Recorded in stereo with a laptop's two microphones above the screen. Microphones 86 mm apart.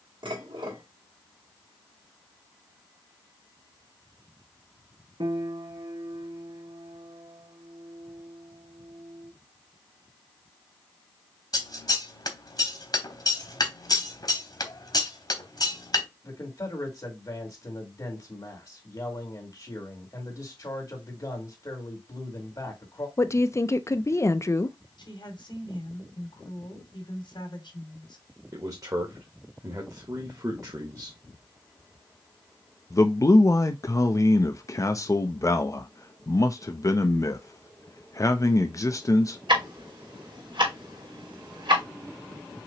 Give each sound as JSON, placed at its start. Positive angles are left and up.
{"t": 0.2, "sound": "dishes clattering", "side_deg": -85, "distance_m": 2.5}
{"t": 5.2, "sound": "a piano", "side_deg": -60, "distance_m": 0.7}
{"t": 11.5, "sound": "scissors", "side_deg": 50, "distance_m": 0.9}
{"t": 16.2, "sound": "a man speaking", "side_deg": 45, "distance_m": 3.0}
{"t": 23.2, "sound": "a woman speaking", "side_deg": 35, "distance_m": 0.5}
{"t": 25.0, "sound": "a woman speaking", "side_deg": 60, "distance_m": 3.0}
{"t": 28.5, "sound": "a man speaking", "side_deg": -45, "distance_m": 1.2}
{"t": 32.9, "sound": "a man speaking", "side_deg": 40, "distance_m": 0.6}
{"t": 39.5, "sound": "ticking", "side_deg": -70, "distance_m": 2.5}